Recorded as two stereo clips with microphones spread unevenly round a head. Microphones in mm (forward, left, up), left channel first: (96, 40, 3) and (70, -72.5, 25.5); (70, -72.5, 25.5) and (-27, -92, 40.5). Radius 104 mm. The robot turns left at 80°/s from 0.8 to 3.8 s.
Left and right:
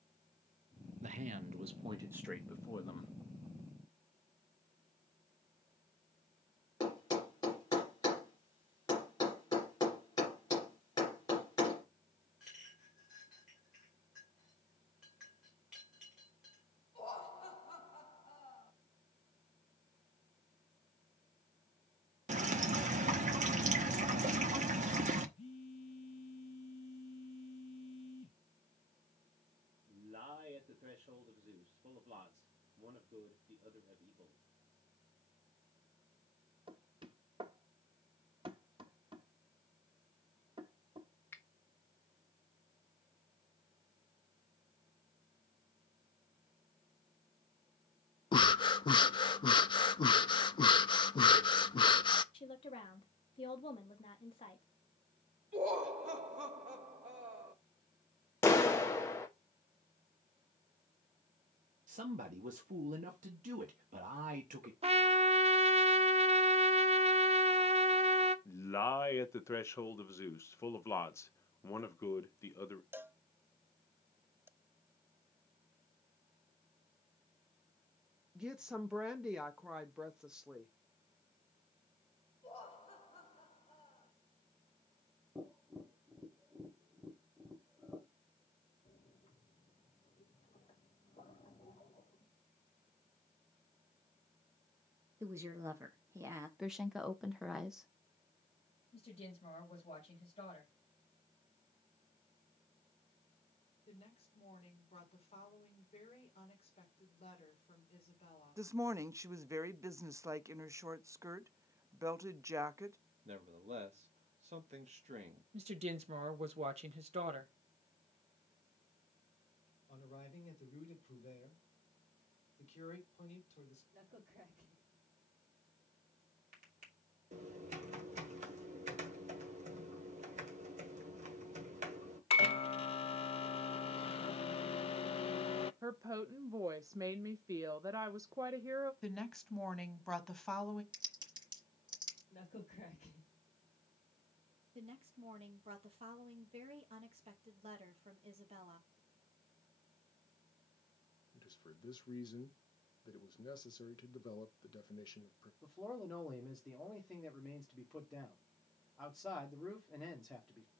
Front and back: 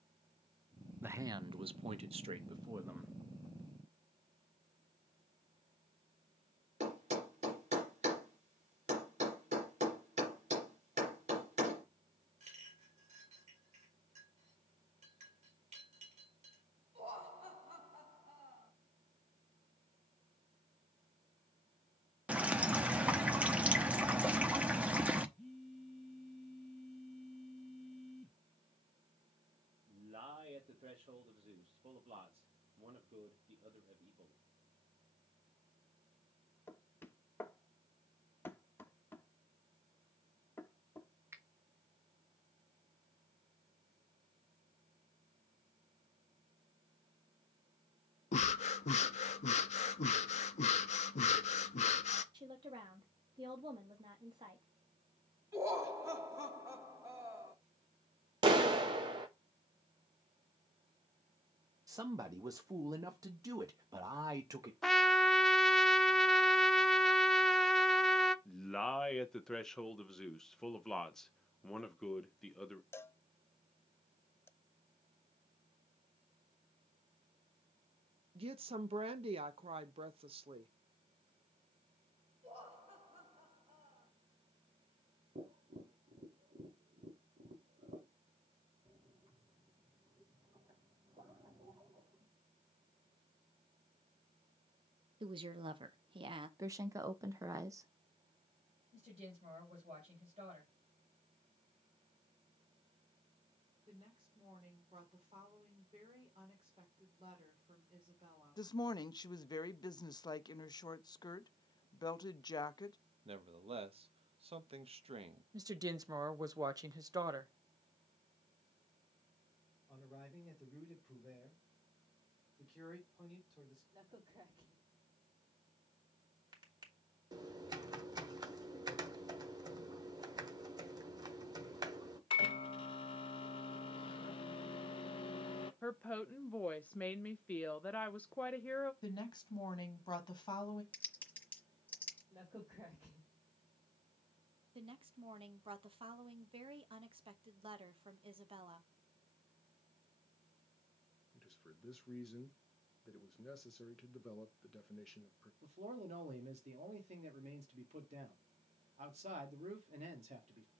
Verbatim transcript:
The hand was pointed straight before them. Threshold of Zeus, full of lots, one of good, the other of evil. She looked around. The old woman was not in sight. Somebody was fool enough to do it, but I took it. Lie at the threshold of Zeus, full of lots, one of good, the other... Get some brandy, I cried breathlessly. Who was your lover? He asked. Grushenka opened her eyes. Mister Dinsmore was watching his daughter. The next morning brought the following very unexpected letter from Isabella. This morning she was very businesslike in her short skirt, belted jacket. Nevertheless, something strange. Mister Dinsmore was watching his daughter. On arriving at the Rue de Prouvaire, the curate pointed toward the... La Coquette. Her potent voice made me feel that I was quite a hero. The next morning brought the following... La Coquette. The next morning brought the following very unexpected letter from Isabella. It is for this reason that it was necessary to develop the definition of... The floor linoleum is the only thing that remains to be put down. Outside, the roof and ends have to be...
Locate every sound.
1.0 s a man speaking: 95° right, 0.7 m; by 3.1 s 95° left, 0.7 m
6.8 s a thud: 155° left, 3 m
12.4 s a clink: 170° left, 2.5 m
16.9 s laughter: 140° left, 4.5 m
22.3 s dripping: 90° right, 1.0 m
25.4 s a phone buzzing: 95° left, 0.8 m
29.9 s a man speaking: 150° right, 1.5 m
36.7 s knocking: 60° right, 1.1 m
41.3 s a finger snap: 125° left, 0.7 m
48.3 s breathing: 25° left, 0.6 m
52.3 s a woman speaking: 130° left, 1.1 m
55.5 s laughter: 110° right, 2.5 m
58.4 s a clap: 140° left, 0.9 m
61.9 s a man speaking: 110° right, 0.9 m
64.8 s a trumpet: 80° right, 0.8 m
68.5 s a man speaking: 80° left, 0.7 m
72.9 s a cowbell: 25° right, 0.6 m
78.3 s a woman speaking: 165° left, 0.6 m
82.4 s laughter: 145° left, 4 m
85.3 s tapping: straight behind, 1.3 m
88.8 s a splash: 130° left, 2.5 m
95.2 s a woman speaking: 175° right, 0.9 m
96.6 s a woman speaking: 155° left, 0.7 m
98.9 s a woman speaking: 135° left, 4 m
103.9 s a woman speaking: 130° left, 3 m
108.6 s a woman speaking: 35° right, 0.7 m
113.2 s a man speaking: 150° right, 0.9 m
115.5 s a woman speaking: 120° right, 1.1 m
119.9 s a man speaking: 105° left, 3.5 m
123.9 s a crack: 125° right, 3 m
127.3 s typing on a keyboard: 125° right, 1.2 m
132.3 s a microwave: 45° left, 0.5 m
135.8 s a woman speaking: 40° right, 0.6 m
139.0 s a woman speaking: straight ahead, 1.4 m
140.9 s typing on a keyboard: 65° right, 1.5 m
142.3 s a crack: 115° left, 3 m
144.8 s a woman speaking: 150° right, 1.0 m
151.3 s a man speaking: 90° left, 0.7 m
155.6 s a man speaking: 165° left, 1.7 m